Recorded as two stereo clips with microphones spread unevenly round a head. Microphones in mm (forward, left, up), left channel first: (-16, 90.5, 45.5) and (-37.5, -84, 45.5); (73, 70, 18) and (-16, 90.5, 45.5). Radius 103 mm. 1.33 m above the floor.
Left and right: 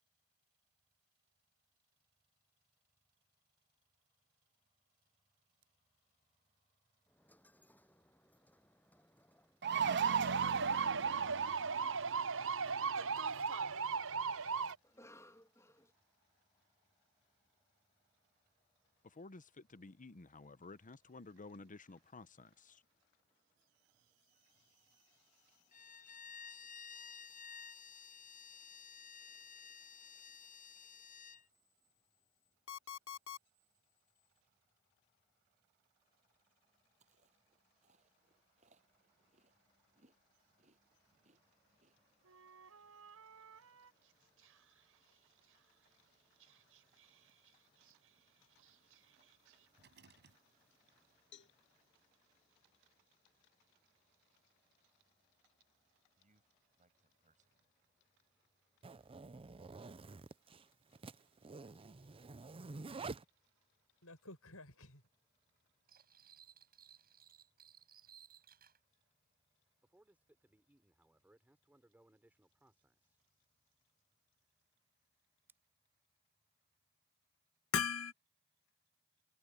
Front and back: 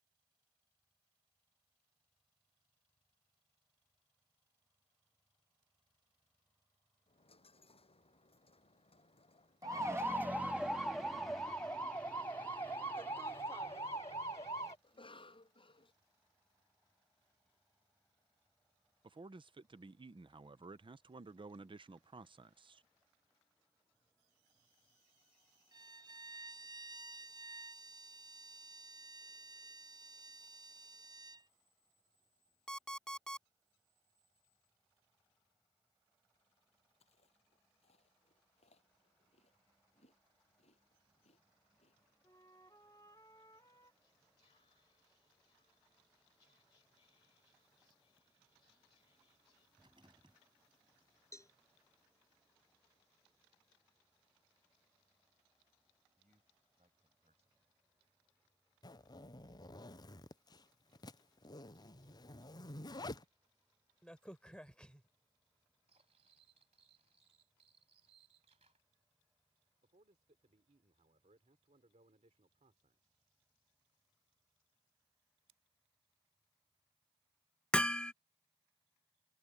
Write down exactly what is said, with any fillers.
Before it is fit to be eaten, however, it has to undergo an additional process. Knuckle crack. Before it is fit to be eaten, however, it has to undergo an additional process.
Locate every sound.
5.6 s scissors: 100° right
7.1 s a dropped coin: straight ahead
9.6 s a siren: 120° right; by 14.7 s 80° right
14.8 s a cough: 5° left
19.0 s a man speaking: 130° left
25.7 s a violin: 130° left
32.7 s an alarm clock: 80° left
37.0 s chewing: 40° right
42.2 s a flute: 90° right
44.0 s whispering: 75° right
49.8 s a rattle: 130° right
51.3 s a cowbell: 50° left
56.2 s a man speaking: 145° right
58.8 s a zipper: 40° right
64.0 s a crack: 70° left
65.9 s cutlery clinking: 135° right
69.8 s a man speaking: straight behind
75.5 s scissors: 175° right
77.7 s hammering: 70° left